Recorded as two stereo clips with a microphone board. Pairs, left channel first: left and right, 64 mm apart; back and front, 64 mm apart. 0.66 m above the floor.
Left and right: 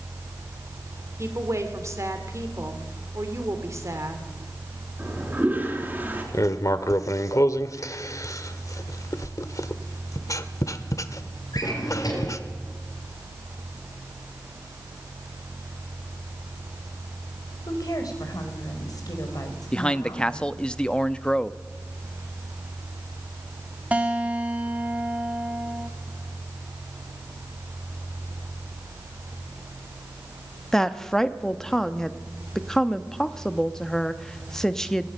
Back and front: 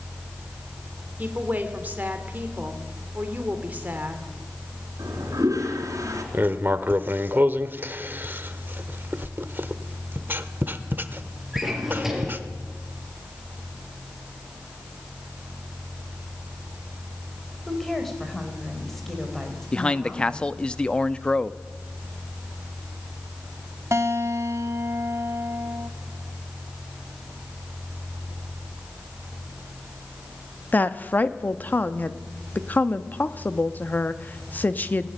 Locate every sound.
1.2 s a woman speaking: 60° right, 2.5 m
5.0 s a toilet flushing: 30° right, 3.5 m
6.3 s writing: 55° left, 0.9 m
11.5 s a drawer: 85° left, 5 m
17.7 s a woman speaking: 95° left, 3.5 m
19.7 s a man speaking: 140° left, 0.6 m
23.9 s a guitar: 30° right, 1.5 m
30.7 s a woman speaking: 165° left, 0.8 m